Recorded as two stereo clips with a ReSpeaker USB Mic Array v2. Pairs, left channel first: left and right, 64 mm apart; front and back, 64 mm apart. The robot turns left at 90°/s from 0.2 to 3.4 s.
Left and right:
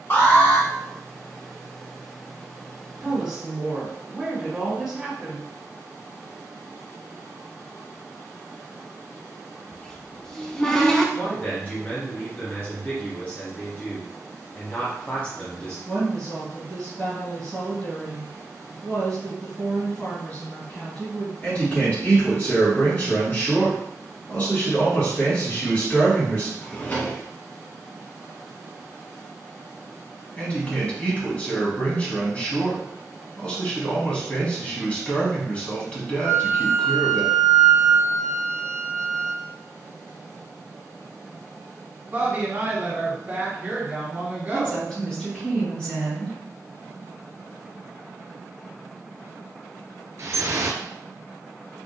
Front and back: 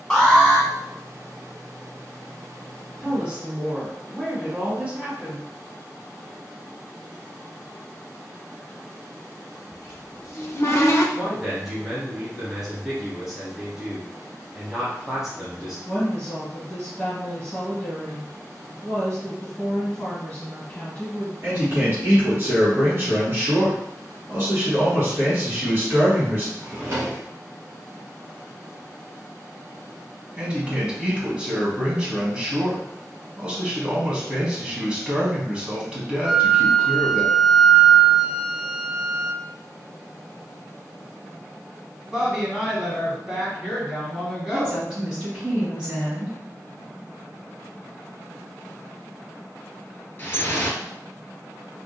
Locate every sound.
0.1 s an alarm: 70° left, 1.1 m; by 0.7 s 25° left, 1.1 m
3.0 s a woman speaking: 125° right, 1.4 m; by 5.5 s 165° right, 1.4 m
9.7 s a cupboard door: 15° left, 0.6 m
11.2 s a man speaking: 105° left, 1.0 m
15.8 s a woman speaking: 45° left, 1.5 m
21.4 s a man speaking: 140° left, 1.9 m
26.6 s a drawer: 145° left, 1.2 m
30.4 s a man speaking: 130° left, 1.1 m
36.2 s a flute: 90° right, 0.9 m
42.1 s a woman speaking: 110° right, 1.8 m
44.5 s a woman speaking: 140° left, 1.6 m
50.2 s dripping: 55° right, 0.7 m